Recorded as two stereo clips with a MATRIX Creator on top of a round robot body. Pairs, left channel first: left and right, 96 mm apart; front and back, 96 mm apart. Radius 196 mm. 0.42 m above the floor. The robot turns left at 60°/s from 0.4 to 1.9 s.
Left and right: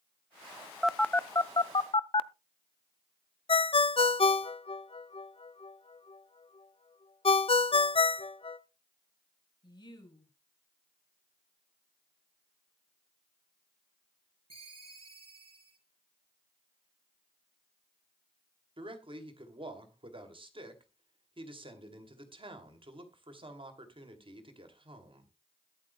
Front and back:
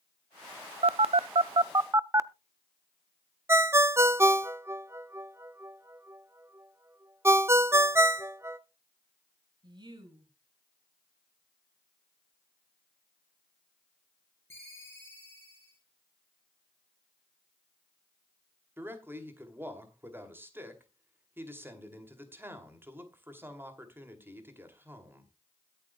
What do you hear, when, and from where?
0.8 s a phone buzzing: straight behind, 0.5 m; by 2.3 s 115° left, 0.5 m
3.5 s a ringtone: 115° left, 0.8 m
9.6 s a woman speaking: 135° left, 5 m
14.5 s a ringtone: 65° right, 8.5 m
18.8 s a man speaking: 115° right, 2.5 m